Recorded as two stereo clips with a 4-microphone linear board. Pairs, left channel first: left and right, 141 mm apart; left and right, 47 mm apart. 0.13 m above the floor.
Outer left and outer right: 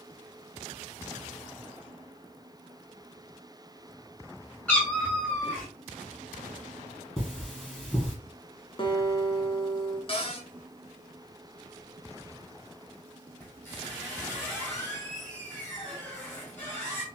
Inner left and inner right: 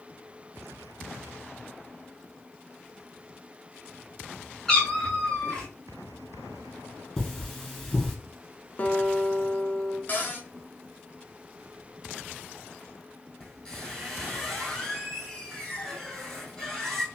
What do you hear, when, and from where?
4.7 s a cat meowing: 10° left (ahead or behind), 1.9 m
7.2 s cutlery clinking: 5° left (ahead or behind), 2 m
8.8 s a guitar: 35° left (ahead or behind), 0.7 m
10.1 s a cupboard door: 45° left (ahead or behind), 0.9 m
13.4 s a squeak: 15° left (ahead or behind), 2 m